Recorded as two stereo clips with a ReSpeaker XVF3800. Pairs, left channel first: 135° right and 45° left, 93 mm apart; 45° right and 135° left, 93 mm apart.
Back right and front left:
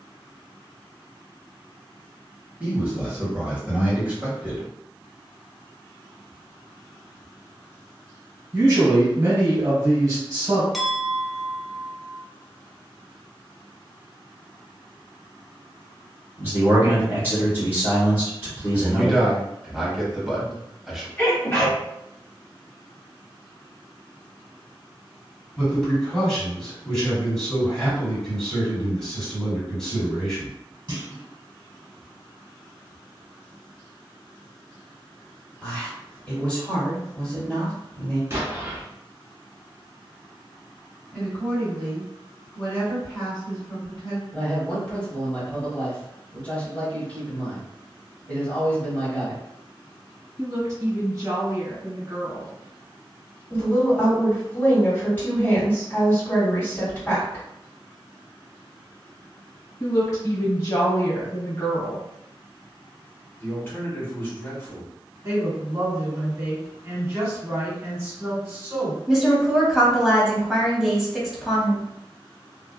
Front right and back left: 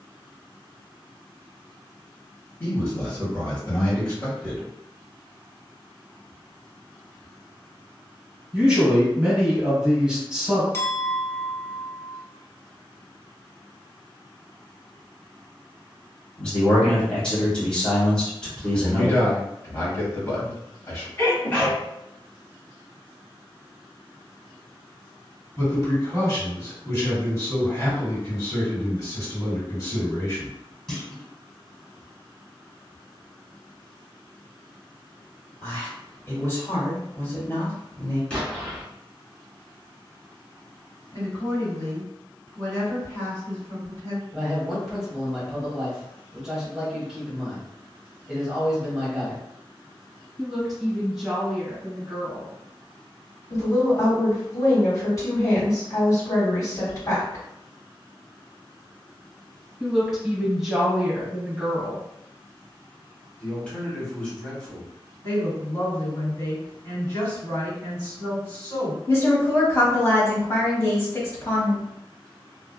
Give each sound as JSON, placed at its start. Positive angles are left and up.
{"t": 2.6, "sound": "a man speaking", "azimuth_deg": -10, "distance_m": 1.3}
{"t": 8.5, "sound": "a man speaking", "azimuth_deg": 60, "distance_m": 1.1}
{"t": 10.7, "sound": "a clink", "azimuth_deg": -45, "distance_m": 0.6}
{"t": 16.4, "sound": "a man speaking", "azimuth_deg": 25, "distance_m": 1.1}
{"t": 18.7, "sound": "a man speaking", "azimuth_deg": -35, "distance_m": 1.1}
{"t": 21.2, "sound": "a sneeze", "azimuth_deg": -95, "distance_m": 1.2}
{"t": 25.6, "sound": "a man speaking", "azimuth_deg": -55, "distance_m": 1.9}
{"t": 30.9, "sound": "a clunk", "azimuth_deg": 40, "distance_m": 1.3}
{"t": 35.6, "sound": "a man speaking", "azimuth_deg": -70, "distance_m": 1.8}
{"t": 38.3, "sound": "an explosion", "azimuth_deg": 25, "distance_m": 1.2}
{"t": 41.1, "sound": "a woman speaking", "azimuth_deg": -60, "distance_m": 1.9}
{"t": 44.3, "sound": "a man speaking", "azimuth_deg": -150, "distance_m": 1.4}
{"t": 50.4, "sound": "a woman speaking", "azimuth_deg": 50, "distance_m": 1.4}
{"t": 53.5, "sound": "a woman speaking", "azimuth_deg": -75, "distance_m": 1.9}
{"t": 59.8, "sound": "a woman speaking", "azimuth_deg": -145, "distance_m": 1.3}
{"t": 63.4, "sound": "a man speaking", "azimuth_deg": -110, "distance_m": 1.4}
{"t": 65.2, "sound": "a woman speaking", "azimuth_deg": -5, "distance_m": 1.9}
{"t": 69.1, "sound": "a woman speaking", "azimuth_deg": -35, "distance_m": 1.1}